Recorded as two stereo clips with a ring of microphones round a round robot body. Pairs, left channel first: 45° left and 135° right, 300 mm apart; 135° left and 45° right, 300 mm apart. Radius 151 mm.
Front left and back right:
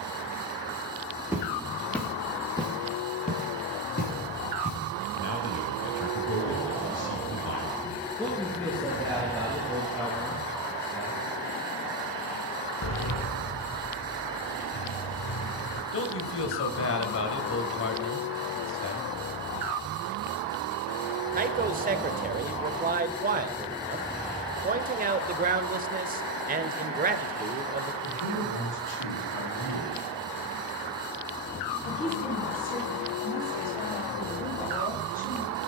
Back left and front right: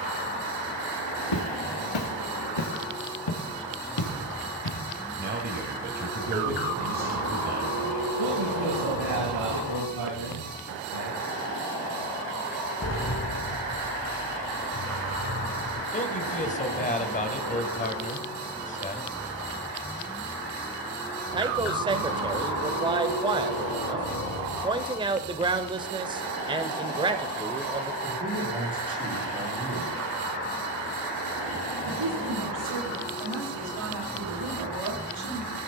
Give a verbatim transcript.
Don't you feel so bad about it, old partner? Tycho's secretary replied quietly enough, pointing out the groundlessness and ingratitude of the computer wants to by you. This is not certain. Unless it's not up to the window of the chief.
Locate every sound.
1.3 s footsteps: 140° left, 2.5 m; by 4.8 s 100° left, 4 m
5.2 s a man speaking: 10° left, 1.7 m
8.2 s a man speaking: 40° right, 5.5 m
12.8 s a sliding door: 85° left, 1.2 m
15.9 s a man speaking: 75° left, 2 m
21.3 s a man speaking: 105° right, 1.0 m
28.0 s a man speaking: 30° left, 8.5 m
31.8 s a woman speaking: 20° right, 9.5 m